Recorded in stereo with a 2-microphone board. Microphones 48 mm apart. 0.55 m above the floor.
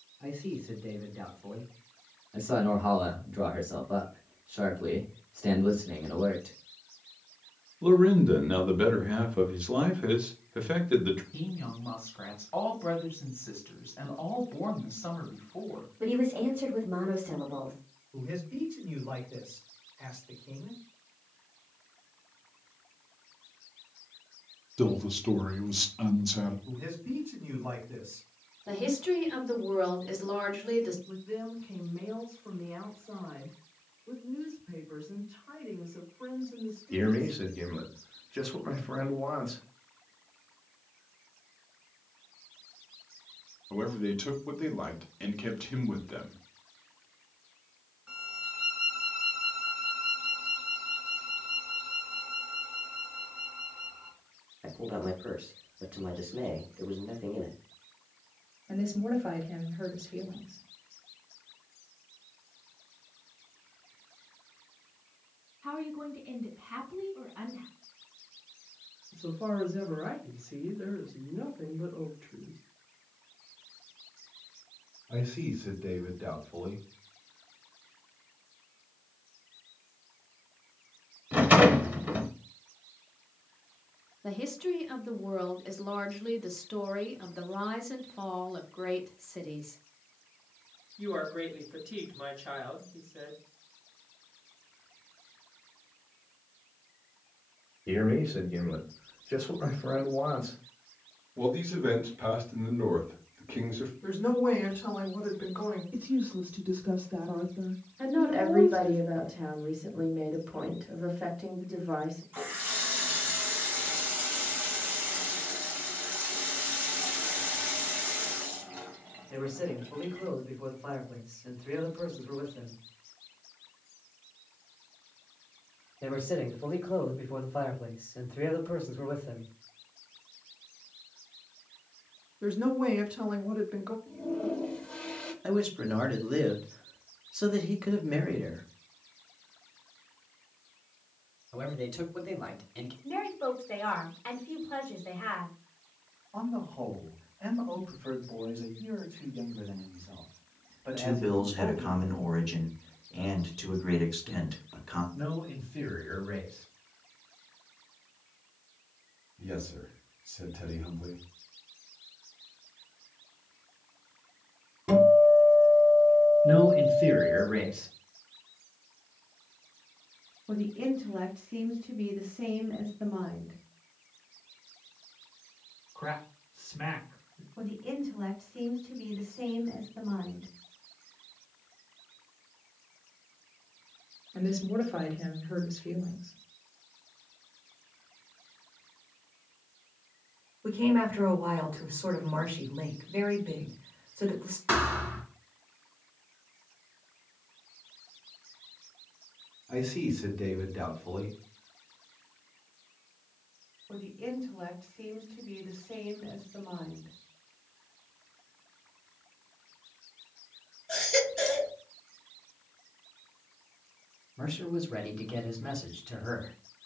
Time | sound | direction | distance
0.2 | a man speaking | 35° right (ahead or behind) | 1.6 m
2.3 | a man speaking | 30° right (ahead or behind) | 1.6 m
7.8 | a man speaking | 25° right (ahead or behind) | 0.7 m
11.3 | a woman speaking | 60° left (ahead or behind) | 1.6 m
16.0 | a woman speaking | 40° right (ahead or behind) | 1.3 m
18.1 | a man speaking | 25° right (ahead or behind) | 1.9 m
24.8 | a man speaking | 5° right (ahead or behind) | 0.7 m
26.6 | a man speaking | 40° right (ahead or behind) | 1.6 m
28.7 | a woman speaking | 10° right (ahead or behind) | 1.8 m
31.1 | a woman speaking | 30° right (ahead or behind) | 2.5 m
36.9 | a man speaking | centre (ahead or behind) | 0.8 m
43.7 | a man speaking | 15° left (ahead or behind) | 0.8 m
48.1 | a violin | 5° right (ahead or behind) | 1.1 m
54.6 | a man speaking | 30° right (ahead or behind) | 0.8 m
58.7 | a woman speaking | 15° right (ahead or behind) | 1.8 m
65.6 | a woman speaking | 15° right (ahead or behind) | 2.0 m
69.1 | a woman speaking | 10° right (ahead or behind) | 2 m
75.1 | a man speaking | 25° right (ahead or behind) | 1.9 m
81.3 | a rattle | 35° right (ahead or behind) | 0.8 m
84.2 | a woman speaking | 5° left (ahead or behind) | 0.7 m
91.0 | a woman speaking | 20° right (ahead or behind) | 2 m
97.9 | a man speaking | 20° left (ahead or behind) | 1.2 m
101.4 | a man speaking | 55° right (ahead or behind) | 2.5 m
104.0 | a woman speaking | 50° left (ahead or behind) | 1.8 m
105.9 | a woman speaking | 35° right (ahead or behind) | 1.4 m
108.0 | a woman speaking | 15° right (ahead or behind) | 1.9 m
112.3 | a running tap | 45° right (ahead or behind) | 2.5 m
119.3 | a man speaking | 20° right (ahead or behind) | 2 m
126.0 | a man speaking | 40° left (ahead or behind) | 1.6 m
132.4 | a woman speaking | 25° right (ahead or behind) | 0.7 m
134.1 | a toilet flushing | 20° left (ahead or behind) | 0.5 m
135.4 | a man speaking | 15° right (ahead or behind) | 0.7 m
141.5 | a man speaking | 20° left (ahead or behind) | 1.5 m
143.0 | a woman speaking | 45° left (ahead or behind) | 1.5 m
146.3 | a man speaking | 45° right (ahead or behind) | 2 m
151.0 | a man speaking | centre (ahead or behind) | 1.4 m
155.1 | a man speaking | 15° left (ahead or behind) | 1.5 m
159.4 | a man speaking | 45° right (ahead or behind) | 2.5 m
164.9 | a guitar | 30° right (ahead or behind) | 2 m
166.4 | a man speaking | 15° right (ahead or behind) | 1.1 m
170.5 | a woman speaking | 25° right (ahead or behind) | 0.9 m
175.9 | a man speaking | 20° left (ahead or behind) | 1.7 m
177.6 | a woman speaking | 10° right (ahead or behind) | 1.9 m
184.3 | a woman speaking | centre (ahead or behind) | 1.1 m
190.6 | a woman speaking | 50° right (ahead or behind) | 1.6 m
194.7 | a thud | 45° right (ahead or behind) | 2 m
199.7 | a man speaking | 5° right (ahead or behind) | 1.4 m
203.9 | a woman speaking | 10° left (ahead or behind) | 1.6 m
210.9 | a baby crying | 15° left (ahead or behind) | 1.0 m
214.4 | a man speaking | 5° left (ahead or behind) | 1.5 m